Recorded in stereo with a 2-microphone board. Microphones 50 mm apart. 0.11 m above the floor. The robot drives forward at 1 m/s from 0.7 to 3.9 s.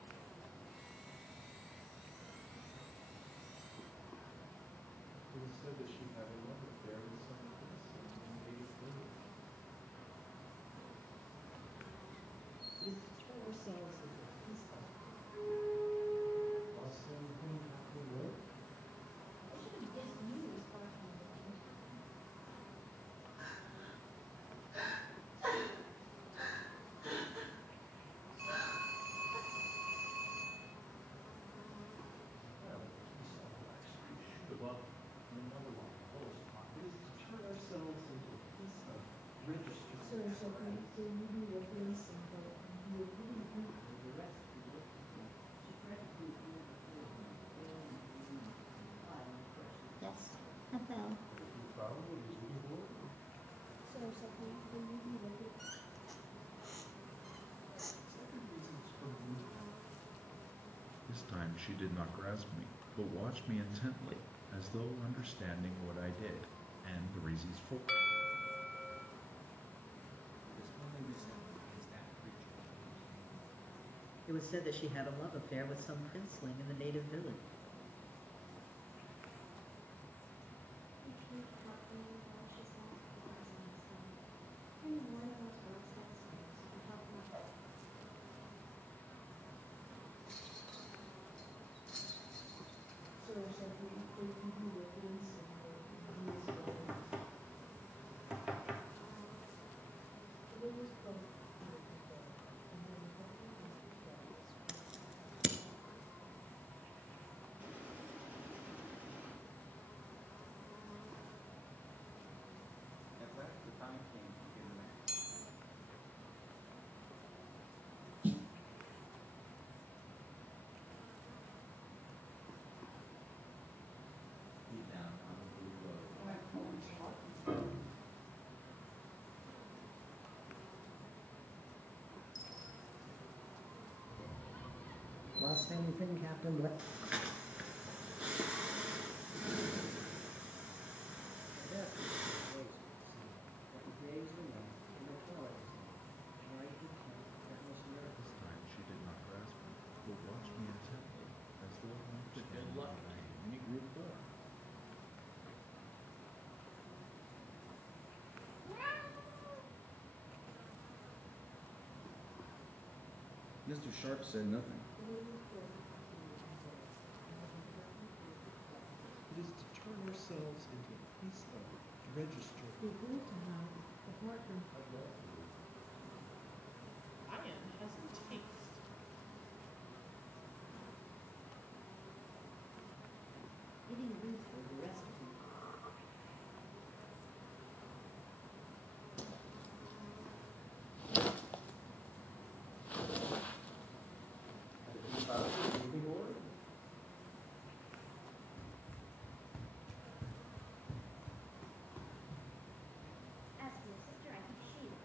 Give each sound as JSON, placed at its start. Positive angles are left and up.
{"t": 5.3, "sound": "a man speaking", "side_deg": -10, "distance_m": 3.5}
{"t": 11.4, "sound": "a squeak", "side_deg": -5, "distance_m": 0.6}
{"t": 12.8, "sound": "a man speaking", "side_deg": 25, "distance_m": 2.5}
{"t": 15.3, "sound": "a flute", "side_deg": -20, "distance_m": 6.0}
{"t": 16.7, "sound": "a man speaking", "side_deg": -15, "distance_m": 6.5}
{"t": 19.5, "sound": "a woman speaking", "side_deg": -45, "distance_m": 5.0}
{"t": 23.4, "sound": "crying", "side_deg": -30, "distance_m": 5.0}
{"t": 28.4, "sound": "a phone ringing", "side_deg": -45, "distance_m": 1.3}
{"t": 32.3, "sound": "a man speaking", "side_deg": -20, "distance_m": 7.0}
{"t": 36.8, "sound": "a man speaking", "side_deg": -30, "distance_m": 8.5}
{"t": 40.0, "sound": "a woman speaking", "side_deg": -45, "distance_m": 5.0}
{"t": 43.1, "sound": "a woman speaking", "side_deg": -45, "distance_m": 7.5}
{"t": 50.0, "sound": "a woman speaking", "side_deg": -25, "distance_m": 1.2}
{"t": 51.3, "sound": "a man speaking", "side_deg": -10, "distance_m": 3.0}
{"t": 53.9, "sound": "a woman speaking", "side_deg": -30, "distance_m": 3.0}
{"t": 55.6, "sound": "a squeak", "side_deg": 5, "distance_m": 1.1}
{"t": 58.0, "sound": "a man speaking", "side_deg": -35, "distance_m": 5.0}
{"t": 61.1, "sound": "a man speaking", "side_deg": -15, "distance_m": 1.1}
{"t": 67.9, "sound": "a bell", "side_deg": 10, "distance_m": 1.9}
{"t": 70.5, "sound": "a man speaking", "side_deg": -20, "distance_m": 1.4}
{"t": 74.3, "sound": "a man speaking", "side_deg": 25, "distance_m": 1.2}
{"t": 81.0, "sound": "a woman speaking", "side_deg": -50, "distance_m": 2.5}
{"t": 87.3, "sound": "a whoosh", "side_deg": -20, "distance_m": 6.5}
{"t": 90.3, "sound": "a rattle", "side_deg": 15, "distance_m": 1.9}
{"t": 93.2, "sound": "a woman speaking", "side_deg": -25, "distance_m": 7.0}
{"t": 96.1, "sound": "knocking", "side_deg": -15, "distance_m": 1.9}
{"t": 100.5, "sound": "a woman speaking", "side_deg": 0, "distance_m": 4.0}
{"t": 104.7, "sound": "scissors", "side_deg": -15, "distance_m": 1.0}
{"t": 107.6, "sound": "a gunshot", "side_deg": -30, "distance_m": 3.0}
{"t": 113.2, "sound": "a man speaking", "side_deg": -10, "distance_m": 4.5}
{"t": 115.1, "sound": "a chime", "side_deg": -10, "distance_m": 1.2}
{"t": 118.2, "sound": "a snare drum", "side_deg": -35, "distance_m": 0.6}
{"t": 124.7, "sound": "a man speaking", "side_deg": -45, "distance_m": 8.5}
{"t": 126.1, "sound": "a woman speaking", "side_deg": -35, "distance_m": 6.0}
{"t": 127.5, "sound": "a piano", "side_deg": -30, "distance_m": 7.5}
{"t": 132.3, "sound": "a dropped coin", "side_deg": -5, "distance_m": 3.5}
{"t": 134.1, "sound": "a squeak", "side_deg": 30, "distance_m": 1.0}
{"t": 135.4, "sound": "a man speaking", "side_deg": -40, "distance_m": 1.4}
{"t": 136.8, "sound": "breathing", "side_deg": -20, "distance_m": 1.5}
{"t": 141.6, "sound": "a man speaking", "side_deg": -40, "distance_m": 1.6}
{"t": 148.2, "sound": "a man speaking", "side_deg": 20, "distance_m": 1.1}
{"t": 152.3, "sound": "a man speaking", "side_deg": -25, "distance_m": 1.4}
{"t": 158.7, "sound": "a cat meowing", "side_deg": -20, "distance_m": 1.6}
{"t": 163.7, "sound": "a man speaking", "side_deg": -25, "distance_m": 1.5}
{"t": 165.0, "sound": "a woman speaking", "side_deg": -45, "distance_m": 7.5}
{"t": 169.3, "sound": "a man speaking", "side_deg": 0, "distance_m": 1.7}
{"t": 172.8, "sound": "a woman speaking", "side_deg": -25, "distance_m": 1.2}
{"t": 174.7, "sound": "a man speaking", "side_deg": 0, "distance_m": 4.5}
{"t": 177.3, "sound": "a woman speaking", "side_deg": -10, "distance_m": 2.0}
{"t": 183.9, "sound": "a woman speaking", "side_deg": 5, "distance_m": 3.0}
{"t": 185.4, "sound": "a squeak", "side_deg": 70, "distance_m": 2.0}
{"t": 189.2, "sound": "a whoosh", "side_deg": 30, "distance_m": 0.5}
{"t": 194.9, "sound": "a man speaking", "side_deg": -10, "distance_m": 5.0}
{"t": 198.6, "sound": "running footsteps", "side_deg": 35, "distance_m": 1.9}
{"t": 203.6, "sound": "a woman speaking", "side_deg": -40, "distance_m": 2.0}